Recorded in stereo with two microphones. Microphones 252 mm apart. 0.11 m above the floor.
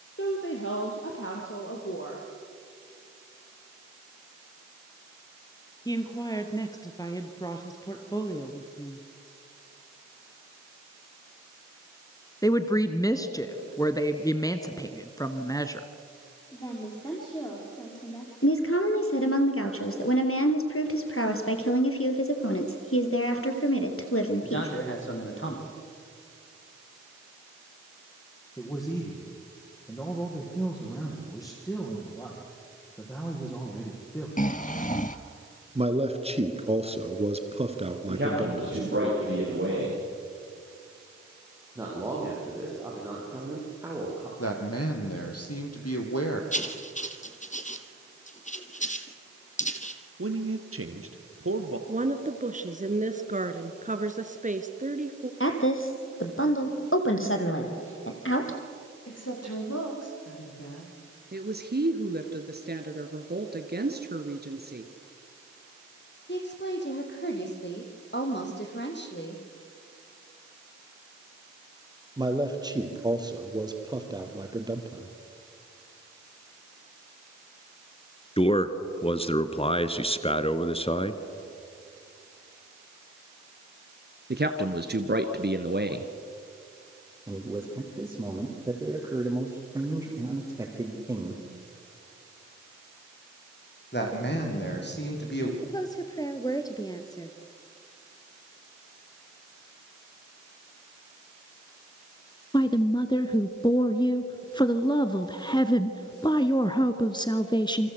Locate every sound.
0.2 s a woman speaking: 50° left (ahead or behind), 2.5 m; by 2.2 s 55° left (ahead or behind), 4.5 m
5.8 s a woman speaking: 15° left (ahead or behind), 2 m
12.4 s a woman speaking: 15° left (ahead or behind), 1.2 m
16.5 s a woman speaking: 15° left (ahead or behind), 5 m
18.4 s a woman speaking: 60° left (ahead or behind), 2.5 m
24.4 s a man speaking: 50° left (ahead or behind), 5 m
28.6 s a man speaking: 15° left (ahead or behind), 4.5 m
34.4 s snoring: 30° left (ahead or behind), 1.1 m
35.8 s a man speaking: 25° right (ahead or behind), 1.8 m
38.1 s a man speaking: 45° right (ahead or behind), 8.5 m
41.8 s a man speaking: 10° right (ahead or behind), 6 m
44.4 s a man speaking: 70° left (ahead or behind), 3.5 m
46.5 s writing: 30° left (ahead or behind), 1.8 m
50.2 s a man speaking: 60° right (ahead or behind), 3 m
51.9 s a woman speaking: 30° right (ahead or behind), 1.6 m
55.4 s a woman speaking: 55° left (ahead or behind), 3.5 m
59.1 s a woman speaking: 75° left (ahead or behind), 6.5 m
61.3 s a woman speaking: 40° right (ahead or behind), 1.8 m
66.3 s a woman speaking: 45° left (ahead or behind), 4 m
72.2 s a man speaking: 15° right (ahead or behind), 3 m
78.4 s a man speaking: 20° left (ahead or behind), 1.2 m
84.3 s a man speaking: 40° right (ahead or behind), 1.4 m
87.3 s a man speaking: 10° right (ahead or behind), 3 m
93.9 s a man speaking: 45° left (ahead or behind), 5.5 m
95.6 s a woman speaking: 15° left (ahead or behind), 2 m
102.5 s a woman speaking: 15° left (ahead or behind), 1.1 m